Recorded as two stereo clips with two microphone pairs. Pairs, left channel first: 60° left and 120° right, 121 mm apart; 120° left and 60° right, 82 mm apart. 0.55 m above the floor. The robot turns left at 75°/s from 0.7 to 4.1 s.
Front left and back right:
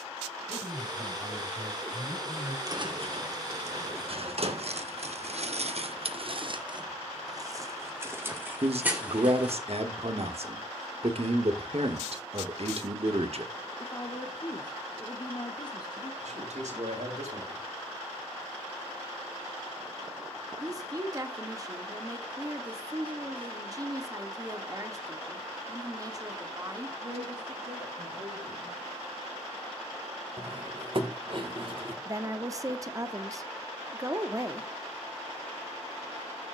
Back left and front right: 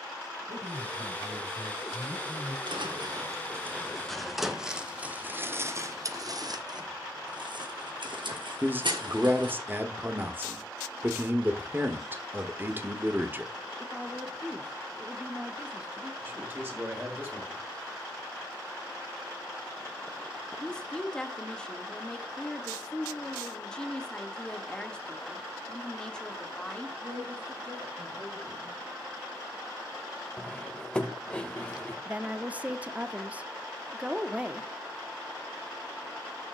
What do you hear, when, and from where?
0.5 s a man speaking: 40° right, 4.5 m; by 2.6 s straight behind, 4.5 m
2.7 s footsteps: 60° right, 1.8 m; by 9.6 s 40° right, 2 m
8.6 s a man speaking: 120° right, 1.2 m
13.8 s a woman speaking: 15° left, 1.0 m
16.2 s a man speaking: 120° right, 3.5 m
20.6 s a woman speaking: 165° right, 1.3 m
27.0 s a woman speaking: 95° right, 8.5 m
30.4 s cutlery clinking: 165° right, 1.3 m
32.0 s a woman speaking: 115° right, 0.7 m